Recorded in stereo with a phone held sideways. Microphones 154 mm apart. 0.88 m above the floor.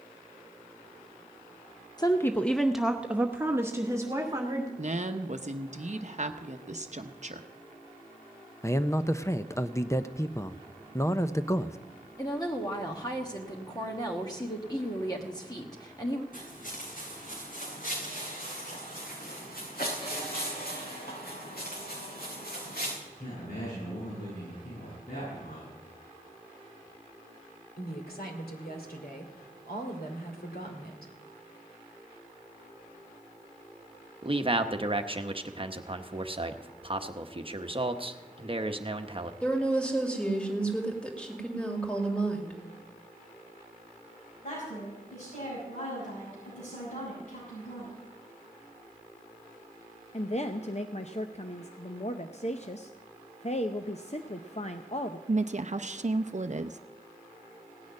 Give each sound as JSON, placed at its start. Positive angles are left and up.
{"t": 2.0, "sound": "a woman speaking", "side_deg": 25, "distance_m": 0.5}
{"t": 4.8, "sound": "a woman speaking", "side_deg": -50, "distance_m": 0.8}
{"t": 8.6, "sound": "a man speaking", "side_deg": 20, "distance_m": 0.5}
{"t": 12.2, "sound": "a woman speaking", "side_deg": 25, "distance_m": 1.2}
{"t": 16.3, "sound": "footsteps", "side_deg": 60, "distance_m": 7.5}
{"t": 23.1, "sound": "a man speaking", "side_deg": 85, "distance_m": 8.5}
{"t": 27.8, "sound": "a woman speaking", "side_deg": 75, "distance_m": 2.5}
{"t": 34.2, "sound": "a man speaking", "side_deg": -35, "distance_m": 0.9}
{"t": 39.4, "sound": "a woman speaking", "side_deg": 5, "distance_m": 2.0}
{"t": 44.4, "sound": "a woman speaking", "side_deg": 65, "distance_m": 6.5}
{"t": 50.1, "sound": "a woman speaking", "side_deg": 45, "distance_m": 0.6}
{"t": 55.3, "sound": "a woman speaking", "side_deg": -50, "distance_m": 0.5}